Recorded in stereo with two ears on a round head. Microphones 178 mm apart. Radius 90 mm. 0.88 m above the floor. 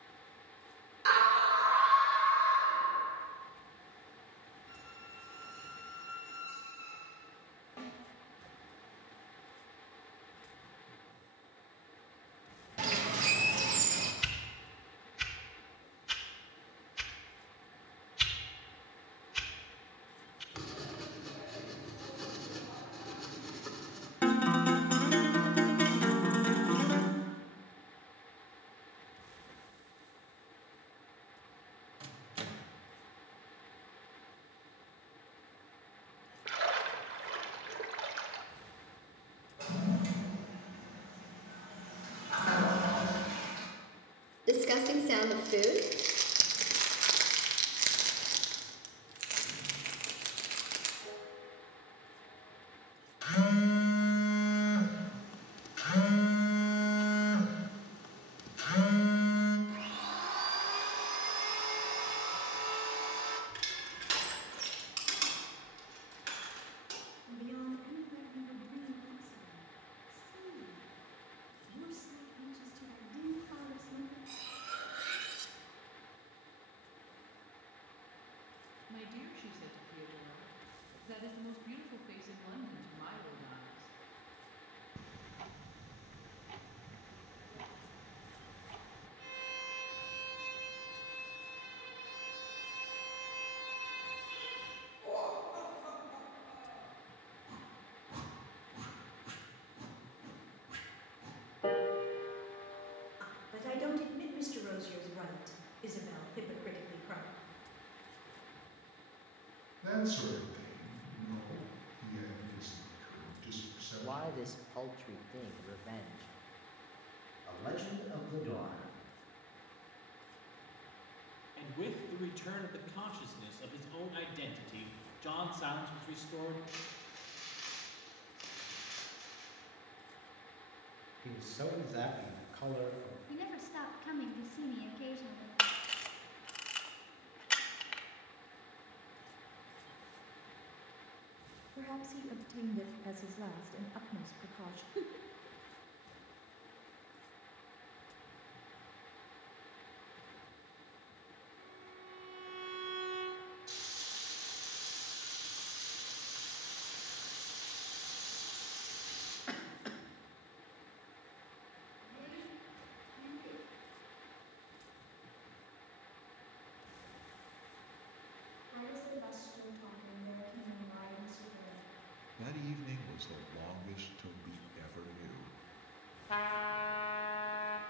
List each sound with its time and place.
1.1 s a scream: 55° right (ahead or behind), 0.8 m; by 3.1 s 20° left (ahead or behind), 2.5 m
4.7 s a squeak: 15° right (ahead or behind), 1.7 m
7.8 s a snare drum: 15° left (ahead or behind), 2.5 m
12.8 s a bird: 40° right (ahead or behind), 0.8 m
14.2 s a whoosh: centre (ahead or behind), 0.8 m
20.5 s writing: centre (ahead or behind), 1.4 m
24.2 s a guitar: 10° left (ahead or behind), 0.7 m
32.0 s a microwave: 25° right (ahead or behind), 0.7 m
36.5 s a splash: 60° right (ahead or behind), 0.9 m
39.6 s a toilet flushing: 45° right (ahead or behind), 2.5 m
44.5 s crumpling: 45° right (ahead or behind), 0.9 m
51.0 s a piano: 35° right (ahead or behind), 4.5 m
53.2 s a phone buzzing: 80° left, 0.9 m
59.7 s a blender: 40° right (ahead or behind), 1.4 m
63.5 s crushing: 60° right (ahead or behind), 2 m
67.3 s a woman speaking: 70° right (ahead or behind), 2 m
74.3 s cutlery clinking: 80° right, 0.8 m
78.9 s a woman speaking: 50° right (ahead or behind), 1.2 m
85.0 s ticking: 35° right (ahead or behind), 0.6 m
89.2 s a violin: 65° right (ahead or behind), 5 m
95.0 s laughter: 10° left (ahead or behind), 5 m
97.5 s a whoosh: 30° right (ahead or behind), 1.4 m
101.6 s a piano: 25° left (ahead or behind), 1.6 m
103.2 s a woman speaking: 5° right (ahead or behind), 3 m
109.8 s a man speaking: 80° right, 4.5 m
114.0 s a man speaking: 5° left (ahead or behind), 0.9 m
117.5 s a man speaking: 5° left (ahead or behind), 4.5 m
121.6 s a man speaking: 30° left (ahead or behind), 1.5 m
126.7 s crumpling: centre (ahead or behind), 2.5 m
131.2 s a man speaking: 55° right (ahead or behind), 1.7 m
133.3 s a woman speaking: 70° left (ahead or behind), 1.3 m
135.6 s a camera shutter: 5° left (ahead or behind), 0.6 m
141.8 s a woman speaking: 10° right (ahead or behind), 0.8 m
144.9 s a giggle: 25° right (ahead or behind), 0.6 m
151.6 s a violin: 60° right (ahead or behind), 1.4 m
153.7 s frying: 20° right (ahead or behind), 3 m
159.5 s a cough: 5° left (ahead or behind), 0.8 m
162.0 s a child speaking: 55° right (ahead or behind), 3.5 m
168.7 s a woman speaking: 80° right, 3.5 m
172.4 s a man speaking: 50° right (ahead or behind), 0.9 m
176.3 s a trumpet: 30° left (ahead or behind), 1.1 m